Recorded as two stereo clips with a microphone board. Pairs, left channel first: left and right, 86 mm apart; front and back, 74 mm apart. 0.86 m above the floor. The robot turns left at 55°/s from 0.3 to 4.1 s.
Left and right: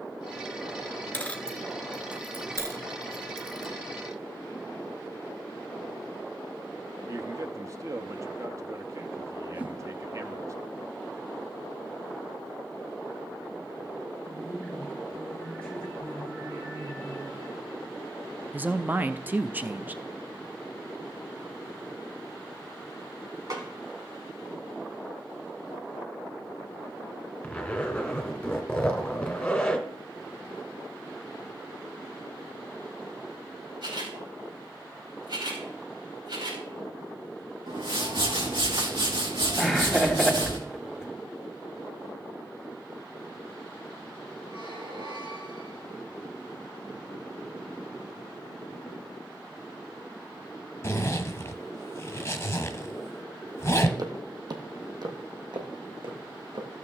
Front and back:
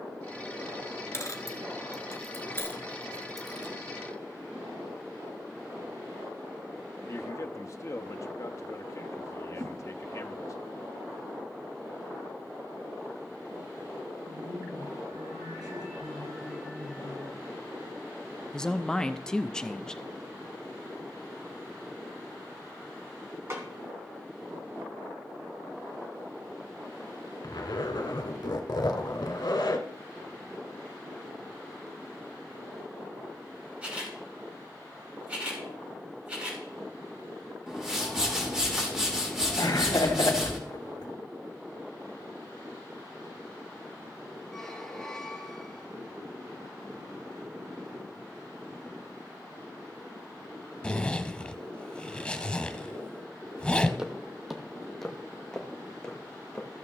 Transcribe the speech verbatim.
You can get them still, but you've got to go to Kankakee and take an ambulance. His own mind, too, changed.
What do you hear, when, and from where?
1.1 s a dropped coin: 30° left, 1.1 m; by 3.7 s 110° right, 1.1 m
7.1 s a man speaking: 40° right, 0.8 m
9.6 s a whoosh: 155° right, 0.8 m
14.2 s a woman speaking: 170° left, 6.5 m
18.5 s a man speaking: 60° right, 0.5 m
23.5 s a snare drum: 130° right, 2.5 m
27.4 s a zipper: 15° left, 1.4 m
33.8 s a camera shutter: 110° right, 5 m
37.7 s a whoosh: 100° right, 3 m
39.6 s laughter: 5° right, 2 m
44.5 s a squeak: 85° right, 2 m
50.8 s a zipper: 70° left, 0.8 m
54.0 s footsteps: 105° right, 1.3 m; by 56.7 s 75° right, 2.5 m